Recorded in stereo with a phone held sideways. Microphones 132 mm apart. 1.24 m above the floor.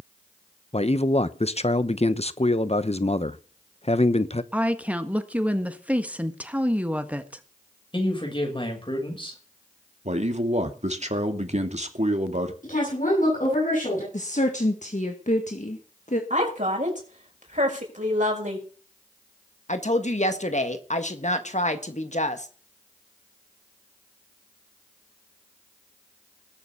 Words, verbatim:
By evil luck, this child began to squeal about his mother. Having been pet- I can't look you in the face and tell you of it. Can you forgive my imprudence? By evil luck, this child began to squeal about it. Cast one look over her shoulder. The certainty of booty. The- I've got it. Perfectly lovely. I told you yesterday I should not try to be just.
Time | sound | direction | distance
0.7 | a man speaking | 50° left (ahead or behind) | 0.9 m
4.5 | a woman speaking | 10° right (ahead or behind) | 1.4 m
7.9 | a man speaking | 40° left (ahead or behind) | 6 m
10.1 | a man speaking | 60° right (ahead or behind) | 2.5 m
12.6 | a woman speaking | 80° left | 9.5 m
14.1 | a woman speaking | 65° left (ahead or behind) | 1.7 m
16.3 | a woman speaking | 70° right (ahead or behind) | 5.5 m
19.7 | a woman speaking | 60° left (ahead or behind) | 1.5 m